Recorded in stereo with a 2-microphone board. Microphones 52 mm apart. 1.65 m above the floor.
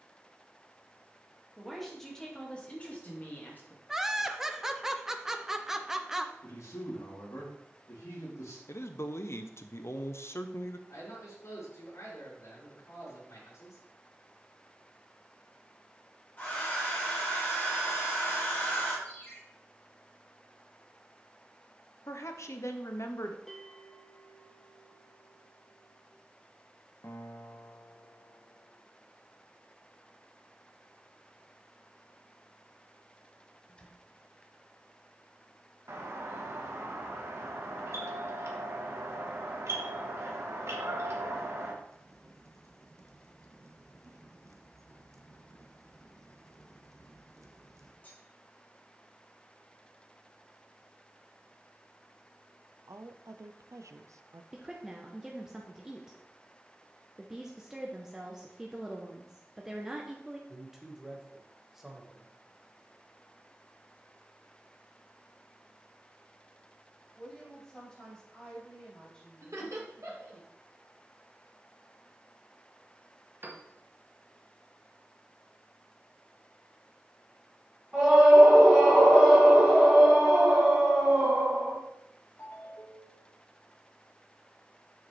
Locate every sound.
1.6 s a woman speaking: centre (ahead or behind), 1.9 m; by 3.8 s 45° left (ahead or behind), 2 m
3.9 s laughter: 5° right (ahead or behind), 0.7 m
6.4 s a man speaking: 80° left, 3 m
8.7 s a man speaking: 55° left (ahead or behind), 0.6 m
10.9 s a man speaking: 90° left, 4 m
16.4 s a hair dryer: 30° left (ahead or behind), 4 m
19.1 s a ringtone: 30° left (ahead or behind), 3 m
22.1 s a woman speaking: 60° left (ahead or behind), 0.8 m
23.5 s a bell: 5° left (ahead or behind), 1.4 m
27.0 s a guitar: 55° left (ahead or behind), 0.7 m
33.7 s a squeak: 20° left (ahead or behind), 0.7 m
35.9 s a doorbell: 55° right (ahead or behind), 1.3 m
41.8 s a crack: 75° right (ahead or behind), 0.8 m
48.0 s cutlery clinking: 35° left (ahead or behind), 3.5 m
52.9 s a woman speaking: 75° right (ahead or behind), 0.5 m
54.5 s a woman speaking: 10° right (ahead or behind), 0.8 m
60.5 s a man speaking: 5° right (ahead or behind), 1.5 m
67.2 s a woman speaking: 15° left (ahead or behind), 4.5 m
69.4 s laughter: 75° right (ahead or behind), 2.5 m
73.4 s a piano: 40° right (ahead or behind), 1.0 m
77.9 s a scream: 25° right (ahead or behind), 2 m
82.4 s a ringtone: 45° left (ahead or behind), 1.4 m